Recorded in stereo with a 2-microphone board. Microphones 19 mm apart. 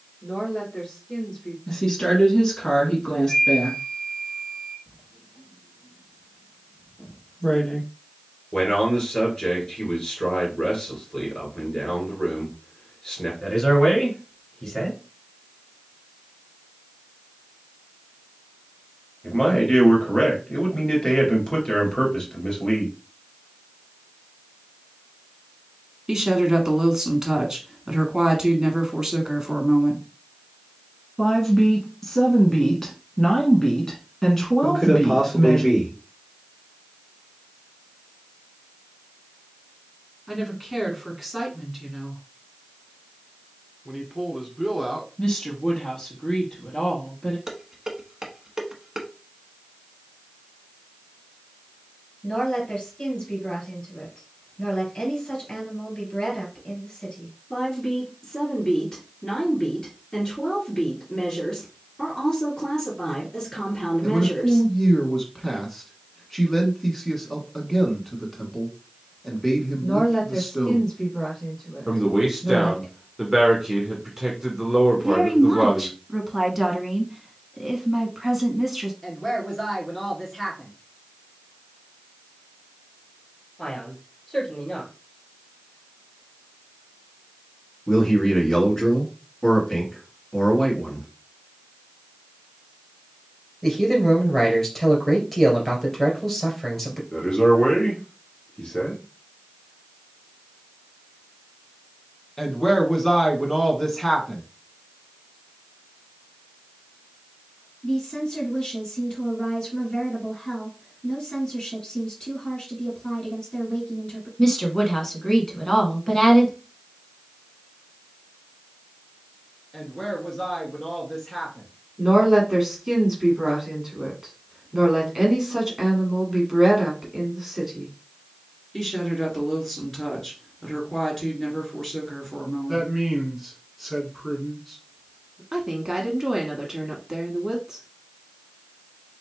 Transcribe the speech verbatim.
nor let their skins be. As he started his car, he glanced back. Writing. When on the subject, he would stride restlessly up and down the room, snap. That is our way, he said. If my idea were correct, it would mean that they had been put there on purpose to mislead. He shuddered at the loathsome touch, but her quietude never forsook her for a moment. Five beat, seven beat, nine beat, and twelve beat. Who could it possibly be? I never cared for excitement, you know. When he pulled his bill out, Mister Woodhouse agreed to it all, but it... Nor let their skins be brought into it, nor let any such animal be bred up in the city. Five beat, seven beat, nine beat, and twelve beat measures are also classified as compound and measures. When a full year was past, she led Theseus up again to the temple, and bade him nor lift let the their stone. Skins be brought into it. From the waist nor down, the barricade had protected the lower part Very of the much, valley. Replied Dotterine, if my present mistress... And where was I when all this happened? Ion, certainly not. Will he read a yellow journal, or a pink, or a white one? The heathen Roman writers tell a great deal about the dreadful sufferings of the... That is our way, he said. And where was I when all this happened? These censored wishes seem to arise from a veritable hell. No censorship seems too harsh to be applied against their waking interpretation. Mister Woodhouse agreed to it all, but added, And where was I when all this happened? Nor let their skins be brought into it, nor let any such animal be bred up in the city. He shuddered at the loathsome touch, but her quietude never forsook her for a moment. That means, said Prudence, I think I'd enjoy another turn up there in the woods.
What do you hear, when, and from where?
0.2 s a woman speaking: 45° left (ahead or behind), 2.5 m
1.7 s a woman speaking: 40° left (ahead or behind), 2 m
3.3 s a flute: 20° left (ahead or behind), 0.8 m
4.9 s writing: 40° left (ahead or behind), 1.4 m
8.5 s a man speaking: 50° left (ahead or behind), 2.5 m
13.4 s a man speaking: 30° left (ahead or behind), 2 m
19.2 s a man speaking: 50° left (ahead or behind), 2.5 m
26.1 s a woman speaking: 25° right (ahead or behind), 1.2 m
31.2 s a woman speaking: 20° left (ahead or behind), 1.2 m
34.6 s a man speaking: 20° left (ahead or behind), 2.5 m
40.3 s a woman speaking: centre (ahead or behind), 1.5 m
43.9 s a man speaking: centre (ahead or behind), 1.5 m
45.2 s a woman speaking: 35° left (ahead or behind), 1.9 m
47.5 s dishes clattering: 20° right (ahead or behind), 0.9 m
52.2 s a woman speaking: 55° left (ahead or behind), 2.5 m
57.5 s a woman speaking: 30° left (ahead or behind), 2.5 m
64.0 s a man speaking: 20° left (ahead or behind), 1.4 m
69.8 s a woman speaking: 20° left (ahead or behind), 1.2 m
71.9 s a man speaking: 10° right (ahead or behind), 1.4 m
75.0 s a woman speaking: centre (ahead or behind), 1.1 m
79.0 s a woman speaking: 20° left (ahead or behind), 1.9 m
83.6 s a man speaking: 60° left (ahead or behind), 2.5 m
87.9 s a man speaking: 35° left (ahead or behind), 1.7 m
93.6 s a man speaking: 15° left (ahead or behind), 2.5 m
97.1 s a man speaking: 50° left (ahead or behind), 1.6 m
102.4 s a woman speaking: 20° left (ahead or behind), 1.1 m
107.8 s a woman speaking: 45° left (ahead or behind), 2.5 m
114.4 s a woman speaking: 25° left (ahead or behind), 1.1 m
119.7 s a woman speaking: 30° left (ahead or behind), 1.9 m
122.0 s a woman speaking: 20° right (ahead or behind), 1.6 m
128.7 s a woman speaking: 15° left (ahead or behind), 2 m
132.7 s a man speaking: 5° left (ahead or behind), 1.6 m
135.5 s a woman speaking: 25° right (ahead or behind), 1.2 m